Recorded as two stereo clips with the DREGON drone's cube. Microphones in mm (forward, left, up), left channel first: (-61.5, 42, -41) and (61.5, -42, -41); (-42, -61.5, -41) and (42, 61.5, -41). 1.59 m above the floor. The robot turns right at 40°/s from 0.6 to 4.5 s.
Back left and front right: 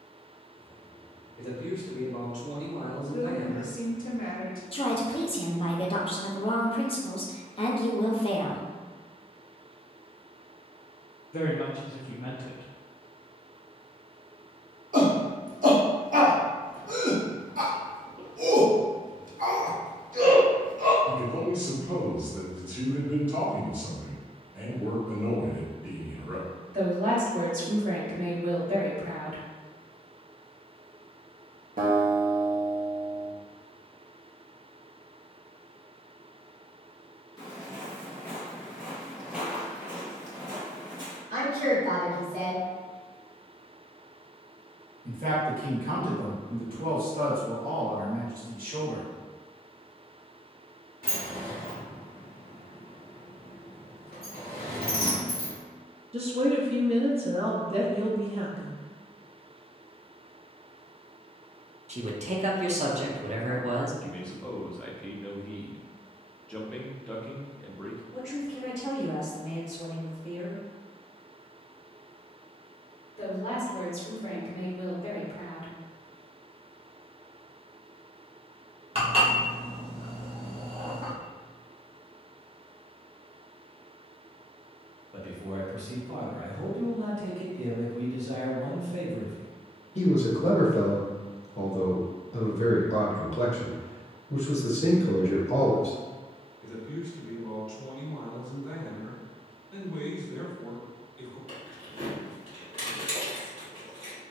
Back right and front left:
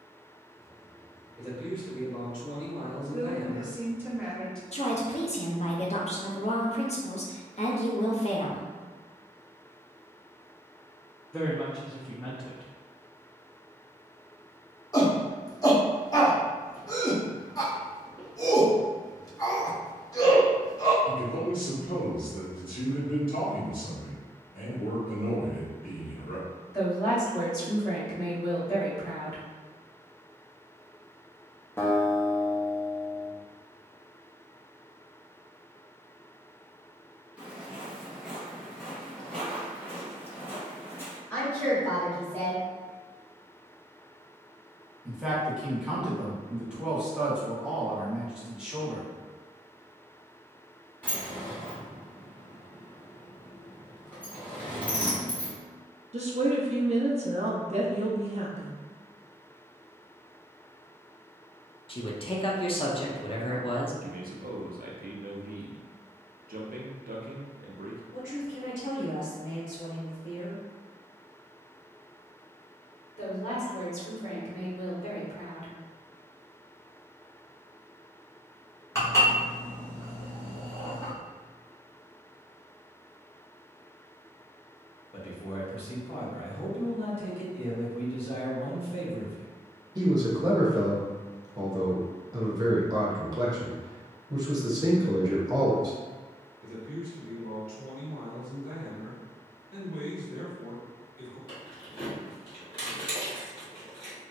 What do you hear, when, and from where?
1.4 s a man speaking: 135° left, 1.6 m; by 3.8 s 130° right, 1.6 m
3.1 s a woman speaking: 95° left, 0.9 m; by 4.6 s 150° left, 0.9 m
4.7 s a woman speaking: 165° right, 0.7 m
11.3 s a woman speaking: 150° left, 0.7 m
14.9 s a shout: 60° right, 1.1 m
21.1 s a man speaking: 115° right, 1.8 m
26.7 s a woman speaking: 65° right, 1.8 m
31.8 s a guitar: 50° right, 0.7 m
37.4 s footsteps: 125° left, 1.7 m; by 41.2 s 65° right, 1.9 m
41.3 s a woman speaking: 55° right, 1.9 m
45.0 s a man speaking: 30° right, 1.3 m
51.0 s a sliding door: 155° left, 1.5 m
56.1 s a woman speaking: 15° left, 0.6 m
61.9 s a man speaking: 75° right, 0.6 m
64.0 s a man speaking: 65° left, 0.7 m
68.1 s a woman speaking: 130° right, 1.5 m
73.2 s a woman speaking: 165° right, 1.2 m
79.0 s dishes clattering: 65° right, 1.0 m
85.1 s a man speaking: 75° right, 1.1 m
90.0 s a man speaking: 115° left, 0.9 m
96.6 s a man speaking: 130° right, 1.8 m
101.5 s keys jangling: 70° right, 1.9 m